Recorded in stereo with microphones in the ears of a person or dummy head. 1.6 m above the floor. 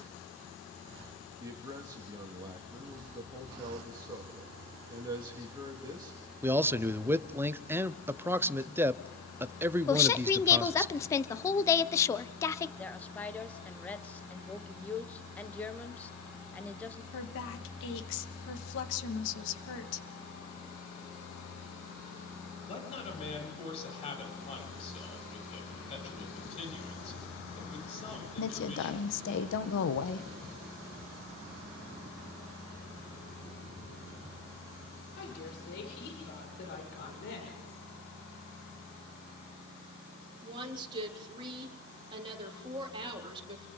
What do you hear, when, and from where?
1.4 s a man speaking: 15° right (ahead or behind), 2.5 m
6.4 s a man speaking: 15° right (ahead or behind), 0.7 m
9.9 s a woman speaking: 15° left (ahead or behind), 0.8 m
12.8 s a woman speaking: 10° left (ahead or behind), 1.2 m
17.1 s a woman speaking: 65° left (ahead or behind), 2 m
22.7 s a man speaking: 35° left (ahead or behind), 9.5 m
28.4 s a woman speaking: 70° left (ahead or behind), 1.4 m
35.2 s a woman speaking: 65° left (ahead or behind), 7 m
40.4 s a woman speaking: 25° right (ahead or behind), 3.5 m